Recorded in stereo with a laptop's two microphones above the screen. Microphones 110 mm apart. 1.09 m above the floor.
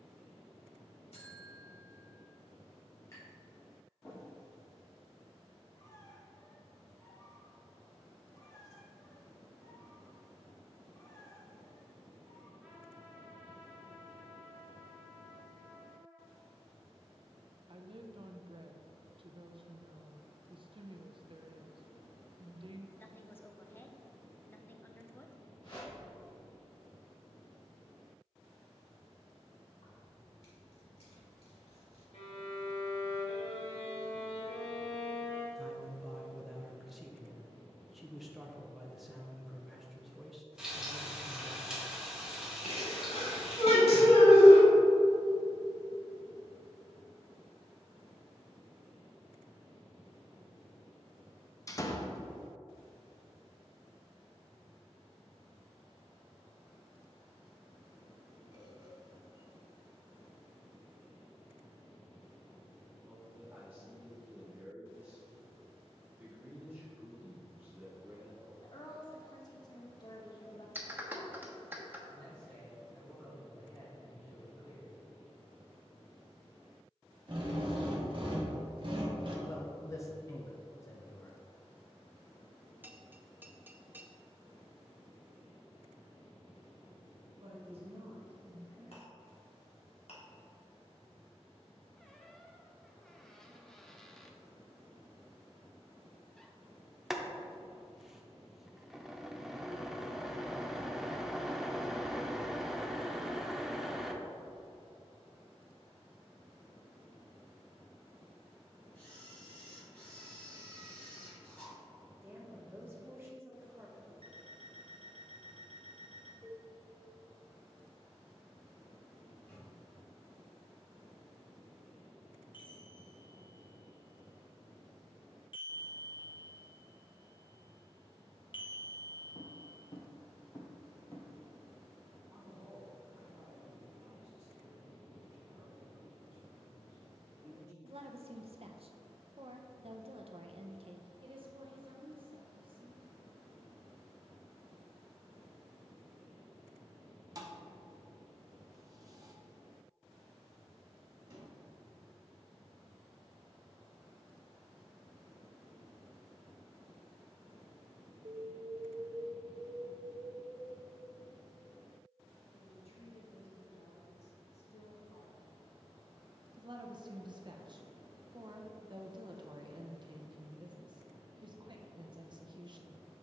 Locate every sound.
1.1 s a buzzer: 65° left (ahead or behind), 2 m
3.1 s tapping: 30° left (ahead or behind), 2 m
5.8 s a squeak: 30° left (ahead or behind), 1.0 m
12.6 s a trumpet: 10° right (ahead or behind), 1.1 m
17.7 s a woman speaking: 50° right (ahead or behind), 0.5 m
23.0 s a woman speaking: 20° left (ahead or behind), 0.5 m
25.6 s a whoosh: 50° left (ahead or behind), 1.9 m
29.7 s keys jangling: 65° left (ahead or behind), 2 m
32.1 s a violin: 70° left (ahead or behind), 1.5 m
35.5 s a man speaking: centre (ahead or behind), 0.6 m
40.6 s frying: 5° right (ahead or behind), 1.3 m
42.6 s a sneeze: 65° left (ahead or behind), 2 m
51.7 s a door slam: 30° left (ahead or behind), 0.6 m
58.5 s a bird: 40° right (ahead or behind), 1.6 m
63.0 s a man speaking: 15° right (ahead or behind), 1.9 m
68.6 s a woman speaking: 40° left (ahead or behind), 1.3 m
70.8 s a clap: 15° right (ahead or behind), 1.2 m
72.1 s a man speaking: 45° left (ahead or behind), 2 m
77.3 s a drill: 45° right (ahead or behind), 1.0 m
79.5 s a man speaking: 25° left (ahead or behind), 0.6 m
82.8 s a bell: 15° right (ahead or behind), 0.5 m
87.4 s a woman speaking: 65° right (ahead or behind), 1.0 m
88.9 s a clink: 65° left (ahead or behind), 1.5 m
92.0 s a squeak: 5° left (ahead or behind), 0.5 m
97.1 s boiling: 5° right (ahead or behind), 0.7 m
109.0 s a camera shutter: 15° left (ahead or behind), 2 m
112.2 s a woman speaking: 20° right (ahead or behind), 1.2 m
114.2 s an alarm clock: 65° right (ahead or behind), 1.1 m
116.4 s dishes clattering: 15° left (ahead or behind), 1.1 m
119.3 s a microwave: 15° left (ahead or behind), 1.5 m
122.5 s a chime: 45° left (ahead or behind), 1.0 m
129.3 s footsteps: 55° left (ahead or behind), 1.8 m; by 131.3 s 20° left (ahead or behind), 1.2 m
132.3 s a man speaking: 30° right (ahead or behind), 1.8 m
137.8 s a woman speaking: 60° right (ahead or behind), 0.6 m
141.2 s a woman speaking: 55° right (ahead or behind), 0.6 m
147.3 s a thud: 35° right (ahead or behind), 0.7 m
151.3 s a thud: 35° right (ahead or behind), 1.6 m
158.2 s an alarm: 55° right (ahead or behind), 0.7 m
162.5 s a woman speaking: 65° left (ahead or behind), 1.8 m
166.6 s a woman speaking: 45° right (ahead or behind), 0.6 m